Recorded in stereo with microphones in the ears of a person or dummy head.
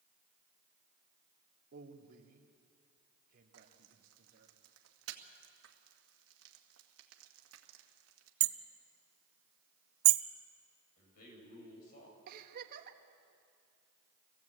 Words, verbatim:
Only came back the instant after. They rule song.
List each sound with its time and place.
1.7 s a man speaking: 50° right (ahead or behind), 2 m
3.5 s frying: 75° right (ahead or behind), 1.8 m
8.4 s hammering: 70° right (ahead or behind), 0.8 m
11.0 s a man speaking: 55° left (ahead or behind), 6.5 m
12.3 s a giggle: 50° right (ahead or behind), 1.4 m